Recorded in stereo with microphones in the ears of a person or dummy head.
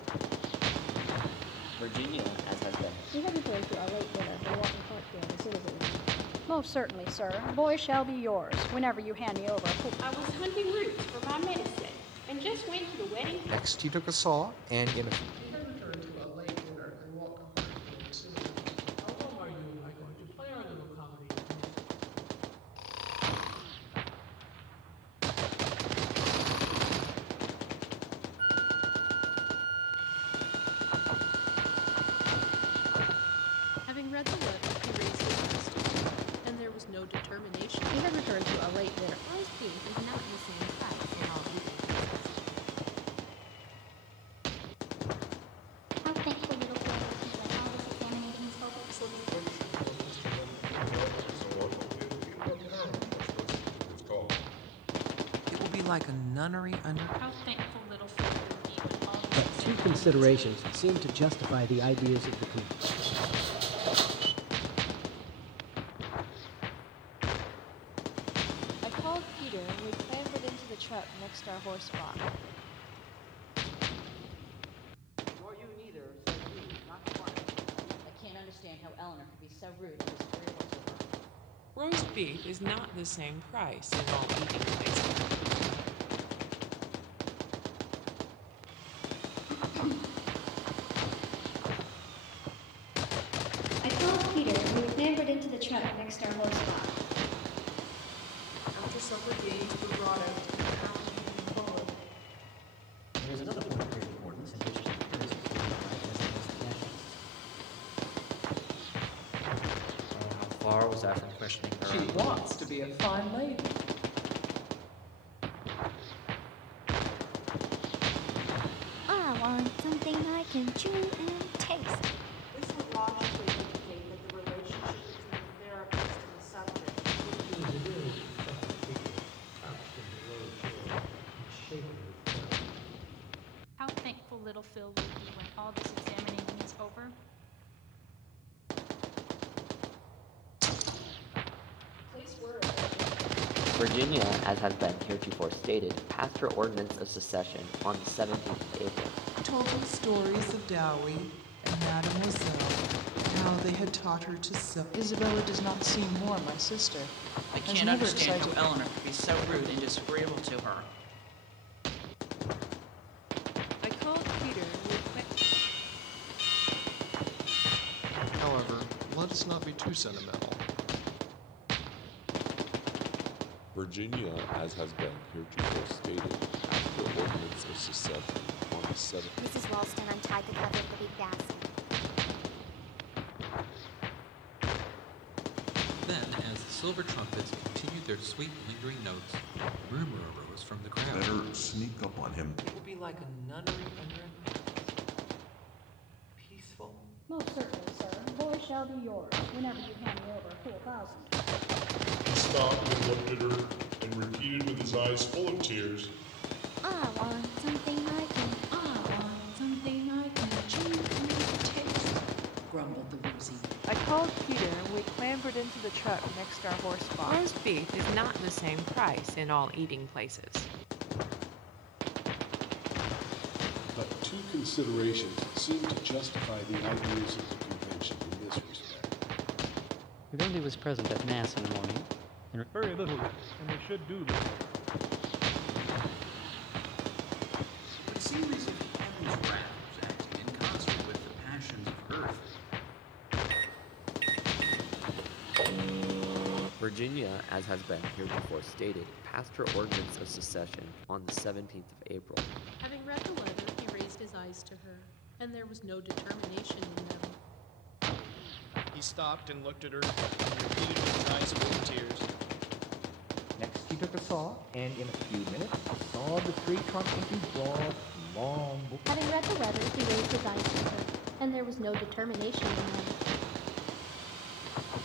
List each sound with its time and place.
1.8 s a man speaking: 40° left (ahead or behind), 3 m
3.1 s a woman speaking: 35° left (ahead or behind), 1.1 m
6.5 s a woman speaking: 5° left (ahead or behind), 0.7 m
10.0 s a woman speaking: 10° left (ahead or behind), 4 m
13.5 s a man speaking: 15° right (ahead or behind), 0.7 m
15.4 s a woman speaking: 65° right (ahead or behind), 9 m
19.0 s a woman speaking: 40° left (ahead or behind), 6.5 m
22.8 s snoring: 70° left (ahead or behind), 1.6 m
28.4 s a flute: 20° right (ahead or behind), 1.5 m
33.9 s a woman speaking: 75° left (ahead or behind), 1.0 m
37.9 s a woman speaking: 65° right (ahead or behind), 0.7 m
39.3 s a woman speaking: 70° right (ahead or behind), 1.2 m
46.0 s a woman speaking: 45° right (ahead or behind), 2.5 m
48.9 s a man speaking: 60° left (ahead or behind), 7 m
55.5 s a woman speaking: 75° right (ahead or behind), 0.9 m
57.2 s a woman speaking: 85° right, 4 m
59.4 s a man speaking: 80° right, 0.8 m
62.8 s a squeak: 30° right (ahead or behind), 1.4 m
68.8 s a woman speaking: 25° left (ahead or behind), 1.3 m
75.4 s a man speaking: centre (ahead or behind), 5.5 m
78.0 s a woman speaking: 25° left (ahead or behind), 2.0 m
81.8 s a woman speaking: 45° right (ahead or behind), 1.7 m
89.5 s throat clearing: 50° left (ahead or behind), 3.5 m
93.8 s a woman speaking: 45° left (ahead or behind), 3.5 m
98.7 s a woman speaking: 65° left (ahead or behind), 6.5 m
103.2 s a man speaking: 30° left (ahead or behind), 8 m
110.1 s a man speaking: 65° left (ahead or behind), 2 m
111.8 s a woman speaking: 25° left (ahead or behind), 4 m
119.1 s a woman speaking: 30° right (ahead or behind), 0.6 m
122.5 s a woman speaking: 20° left (ahead or behind), 6 m
127.5 s a man speaking: 20° left (ahead or behind), 4.5 m
133.8 s a woman speaking: 60° right (ahead or behind), 1.5 m
140.6 s a gunshot: 85° right, 3.5 m
142.0 s a woman speaking: 30° left (ahead or behind), 8.5 m
143.8 s a man speaking: 5° right (ahead or behind), 1.6 m
149.4 s a woman speaking: 65° right (ahead or behind), 2.0 m
154.9 s a woman speaking: 25° left (ahead or behind), 2 m
157.5 s a woman speaking: 65° right (ahead or behind), 2.5 m
163.8 s a woman speaking: 60° left (ahead or behind), 0.9 m
165.3 s an alarm: 80° left, 3.5 m
168.4 s a man speaking: 80° right, 1.5 m
173.8 s a man speaking: 30° left (ahead or behind), 1.1 m
179.4 s a woman speaking: 70° right (ahead or behind), 0.6 m
186.1 s a man speaking: 65° right (ahead or behind), 2 m
191.1 s a man speaking: 55° left (ahead or behind), 2 m
192.6 s a woman speaking: 10° left (ahead or behind), 4 m
197.3 s a woman speaking: 20° right (ahead or behind), 2 m
202.3 s a man speaking: 40° right (ahead or behind), 7 m
206.8 s a woman speaking: 15° right (ahead or behind), 1.2 m
208.7 s a woman speaking: 60° right (ahead or behind), 3.5 m
213.9 s a woman speaking: 25° left (ahead or behind), 0.6 m
217.3 s a woman speaking: 50° right (ahead or behind), 0.6 m
223.9 s a man speaking: 30° left (ahead or behind), 2.5 m
230.3 s a man speaking: 5° left (ahead or behind), 0.5 m
232.7 s a man speaking: centre (ahead or behind), 0.8 m
238.0 s a man speaking: 75° right (ahead or behind), 4.5 m
243.5 s a microwave: 20° right (ahead or behind), 0.6 m
246.8 s a man speaking: 60° left (ahead or behind), 0.7 m
252.8 s a woman speaking: 80° left, 1.8 m
258.9 s a man speaking: 65° right (ahead or behind), 1.2 m
263.6 s a man speaking: 15° left (ahead or behind), 1.4 m
269.1 s a woman speaking: 15° right (ahead or behind), 1.9 m